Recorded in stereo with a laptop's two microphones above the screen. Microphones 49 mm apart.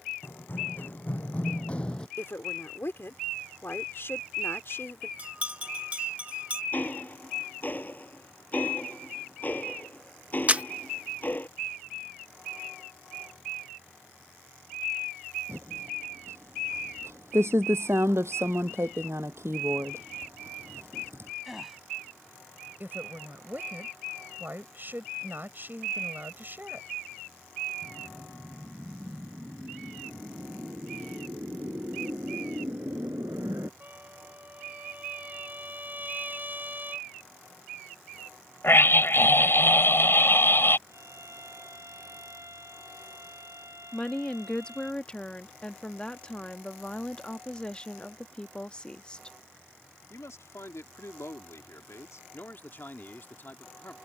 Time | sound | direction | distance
0.2 | running footsteps | 45° left (ahead or behind) | ?
2.2 | a woman speaking | 55° left (ahead or behind) | ?
5.2 | a bell | 30° right (ahead or behind) | ?
6.7 | ticking | 35° left (ahead or behind) | ?
10.5 | a camera shutter | 30° right (ahead or behind) | ?
15.5 | typing on a keyboard | 60° right (ahead or behind) | ?
21.4 | a gasp | 5° right (ahead or behind) | ?
22.8 | a woman speaking | 45° right (ahead or behind) | ?
27.8 | a whoosh | 85° right | ?
33.8 | a trumpet | 40° right (ahead or behind) | ?
38.6 | a scream | 50° left (ahead or behind) | ?
40.9 | a violin | 80° right | ?
43.9 | a woman speaking | 20° left (ahead or behind) | ?
50.1 | a man speaking | 75° left (ahead or behind) | ?
52.3 | a man speaking | 45° left (ahead or behind) | ?